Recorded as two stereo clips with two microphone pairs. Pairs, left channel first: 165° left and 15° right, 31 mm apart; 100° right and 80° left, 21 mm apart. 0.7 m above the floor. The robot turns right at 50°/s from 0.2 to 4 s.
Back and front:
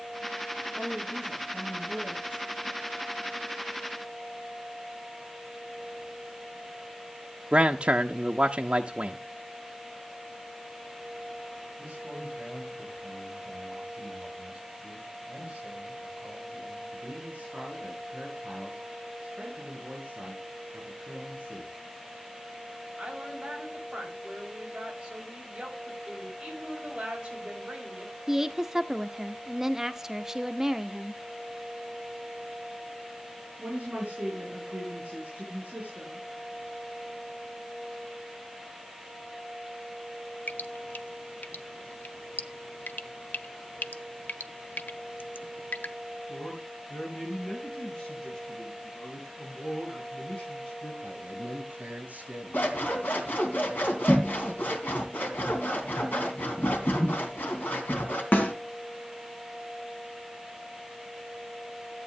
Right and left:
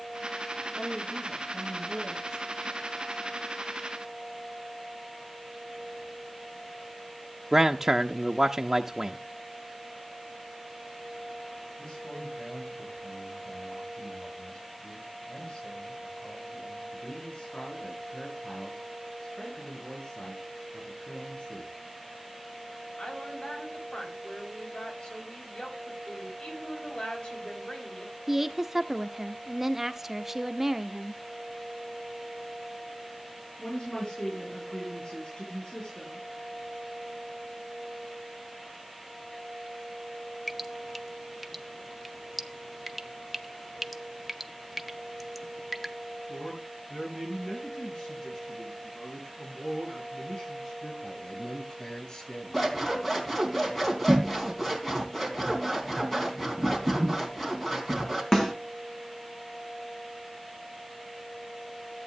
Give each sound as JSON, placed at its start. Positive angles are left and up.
{"t": 0.8, "sound": "a woman speaking", "azimuth_deg": 85, "distance_m": 5.5}
{"t": 7.5, "sound": "a man speaking", "azimuth_deg": 15, "distance_m": 0.5}
{"t": 11.8, "sound": "a man speaking", "azimuth_deg": -70, "distance_m": 6.0}
{"t": 16.9, "sound": "a man speaking", "azimuth_deg": -55, "distance_m": 6.0}
{"t": 23.0, "sound": "a woman speaking", "azimuth_deg": -80, "distance_m": 4.0}
{"t": 28.3, "sound": "a woman speaking", "azimuth_deg": 45, "distance_m": 0.7}
{"t": 33.6, "sound": "a woman speaking", "azimuth_deg": -60, "distance_m": 8.0}
{"t": 40.5, "sound": "dripping", "azimuth_deg": 170, "distance_m": 0.6}
{"t": 46.3, "sound": "a man speaking", "azimuth_deg": -125, "distance_m": 5.5}
{"t": 51.0, "sound": "a man speaking", "azimuth_deg": -50, "distance_m": 4.5}
{"t": 52.5, "sound": "scissors", "azimuth_deg": -175, "distance_m": 3.0}
{"t": 58.3, "sound": "a snare drum", "azimuth_deg": -160, "distance_m": 2.5}